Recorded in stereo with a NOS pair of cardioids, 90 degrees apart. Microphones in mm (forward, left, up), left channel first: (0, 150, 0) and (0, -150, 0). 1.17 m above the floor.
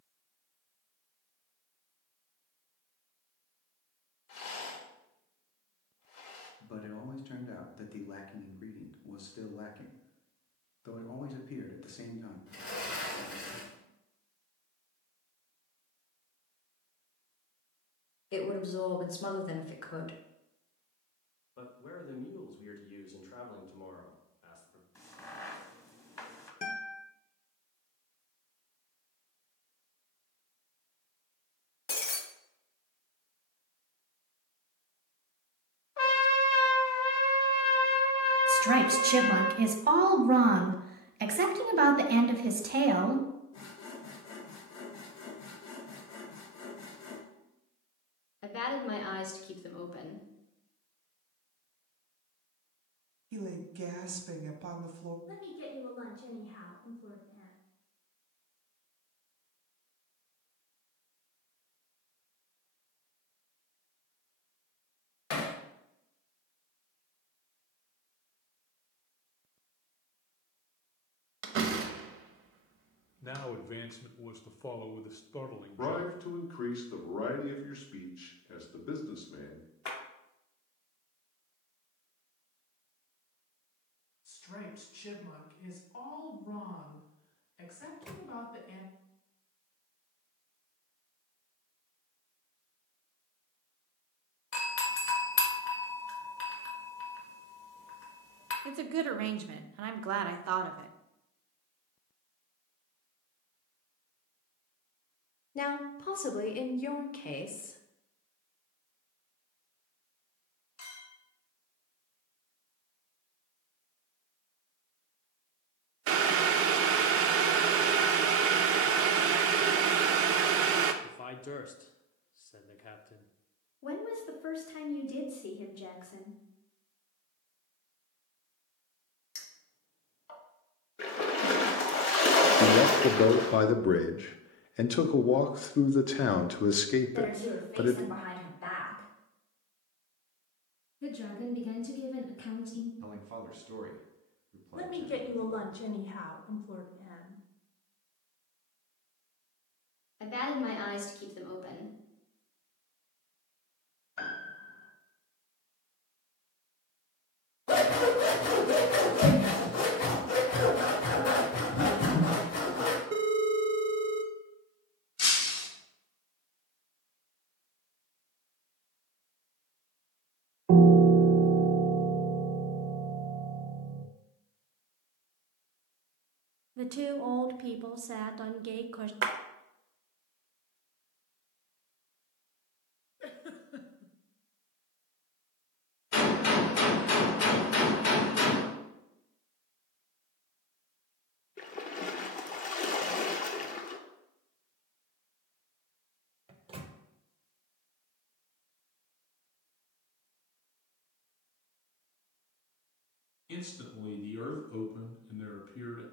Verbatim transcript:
But it always turned out that the lacking ingredient was still lacking, though it always appeared at the same time. It would absorb and smother them if it could. But where are the mules we are to use in traveling tomorrow? Asked the... Striped Chipmunk is all wrong, excepting about the end of his tail. I batted my eyes to keep them open. He lay gasping upon the floor. Let me get you a lunch anyhow, implored Anne. Now advancement was to follow with a startling drive to increase the variety of your speech as the businessman. Striped Chipmunk is all wrong, excepting about the end. It's a good arrangement, and I'm glad I thought of it. Now, possibly in your case. The If I durst, said the captain. When was the first time you did see him, Jackson? He left the boat by the bridge and took a walk through the town to escape it. But it behind her back. The dragon began to give an accounting. Telling father's story. Let me get you a lunch anyhow, implored Anne. I batted my eyes to keep them open. The two old people sat on gay cushions. Instantly, the earth opened, and there appeared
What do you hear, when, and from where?
4.3 s a rattle: 60° left, 1.2 m
6.6 s a man speaking: 70° left, 1.0 m
12.5 s a sliding door: 50° left, 1.7 m
18.3 s a woman speaking: 55° left, 1.1 m
21.6 s a man speaking: 60° left, 1.2 m
24.9 s a crack: 10° left, 0.8 m
26.6 s a guitar: 30° left, 0.6 m
31.9 s breaking glass: 35° left, 1.0 m
36.0 s a trumpet: 65° left, 1.0 m
38.5 s a woman speaking: 35° right, 0.7 m
43.5 s sawing: 70° left, 1.0 m
48.4 s a woman speaking: 55° left, 1.0 m
53.3 s a woman speaking: 60° right, 0.9 m
55.3 s a woman speaking: 50° left, 1.6 m
65.3 s hammering: 60° left, 1.1 m
71.4 s a door slam: 50° right, 0.7 m
73.2 s a man speaking: 10° left, 0.6 m
75.8 s a man speaking: 65° left, 1.0 m
79.8 s a clap: 70° left, 1.3 m
84.2 s a woman speaking: 55° left, 1.6 m
87.8 s a microwave: straight ahead, 0.6 m
94.5 s a doorbell: 50° left, 1.2 m
98.7 s a woman speaking: 70° right, 0.6 m
105.5 s a woman speaking: 30° left, 0.7 m
110.8 s a clink: 70° left, 1.5 m
116.1 s boiling: 55° right, 0.5 m
121.0 s a man speaking: 30° left, 0.5 m
123.8 s a woman speaking: 65° left, 1.0 m
129.3 s a clink: 50° left, 1.4 m
131.0 s a splash: 45° left, 1.2 m
132.6 s a man speaking: 45° left, 0.5 m
137.1 s a woman speaking: 60° left, 1.4 m
141.0 s a woman speaking: 55° left, 1.7 m
143.0 s a man speaking: 60° right, 0.9 m
144.8 s a woman speaking: 40° left, 0.9 m
150.2 s a woman speaking: 60° left, 1.2 m
154.2 s a piano: 60° left, 1.6 m
157.7 s scissors: 55° left, 1.4 m
163.1 s a phone ringing: 40° right, 0.6 m
165.2 s breaking glass: 60° left, 1.1 m
170.7 s a piano: 60° right, 0.5 m
176.8 s a woman speaking: 70° right, 0.6 m
179.2 s a clap: 50° right, 0.6 m
183.2 s a giggle: 40° left, 0.5 m
186.1 s a gunshot: 60° left, 1.3 m
191.6 s a splash: 30° left, 0.6 m
196.5 s a microwave: 20° right, 0.6 m
203.5 s a man speaking: 55° left, 1.7 m